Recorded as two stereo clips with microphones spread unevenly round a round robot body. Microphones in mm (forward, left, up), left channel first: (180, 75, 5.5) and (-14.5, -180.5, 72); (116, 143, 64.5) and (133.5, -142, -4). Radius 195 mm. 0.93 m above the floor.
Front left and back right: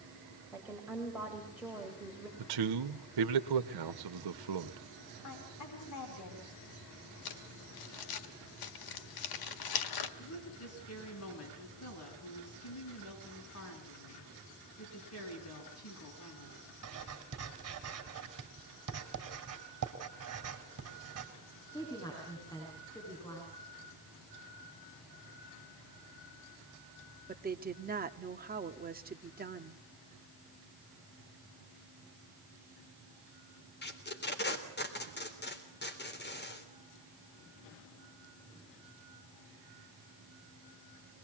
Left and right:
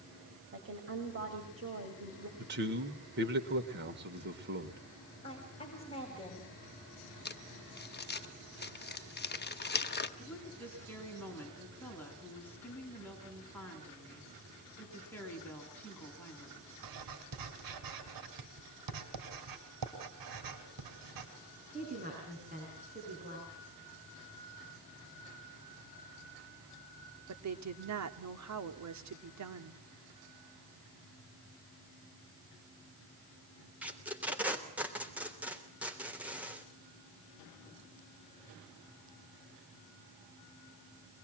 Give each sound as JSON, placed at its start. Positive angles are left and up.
{"t": 0.5, "sound": "a woman speaking", "azimuth_deg": -45, "distance_m": 5.0}
{"t": 2.4, "sound": "a man speaking", "azimuth_deg": -130, "distance_m": 1.6}
{"t": 5.2, "sound": "a woman speaking", "azimuth_deg": 25, "distance_m": 5.5}
{"t": 7.2, "sound": "crumpling", "azimuth_deg": 40, "distance_m": 1.8}
{"t": 10.2, "sound": "a woman speaking", "azimuth_deg": 10, "distance_m": 9.5}
{"t": 16.8, "sound": "writing", "azimuth_deg": -85, "distance_m": 3.0}
{"t": 21.7, "sound": "a woman speaking", "azimuth_deg": -25, "distance_m": 9.5}
{"t": 27.3, "sound": "a woman speaking", "azimuth_deg": -60, "distance_m": 1.9}
{"t": 33.8, "sound": "tape being pulled", "azimuth_deg": -5, "distance_m": 3.5}